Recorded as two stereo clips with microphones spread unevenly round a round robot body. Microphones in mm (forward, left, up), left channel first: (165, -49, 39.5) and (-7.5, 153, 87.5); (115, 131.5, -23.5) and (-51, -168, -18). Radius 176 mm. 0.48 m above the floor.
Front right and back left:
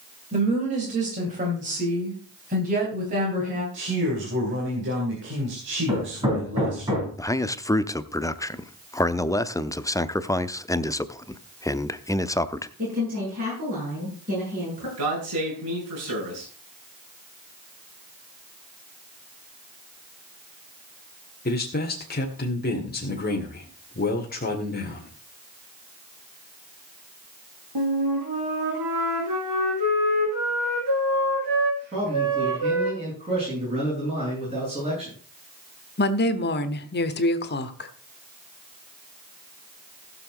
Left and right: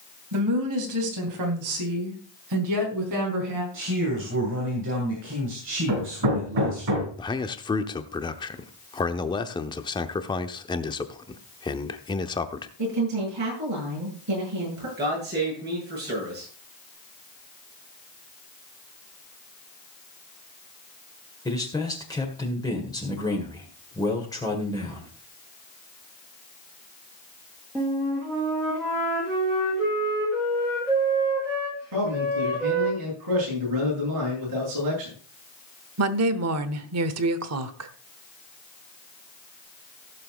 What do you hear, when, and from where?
0.3 s a woman speaking: 160° right, 3 m; by 3.6 s 165° right, 5 m
3.7 s a man speaking: 175° right, 3 m
5.9 s hammering: 150° right, 3.5 m
7.2 s a man speaking: 5° right, 0.7 m
12.8 s a woman speaking: 165° right, 9 m
15.0 s a man speaking: 175° left, 7 m
21.4 s a man speaking: 15° right, 2 m
27.8 s a flute: 160° left, 5.5 m
31.9 s a man speaking: 155° right, 8 m
36.0 s a woman speaking: 80° right, 1.2 m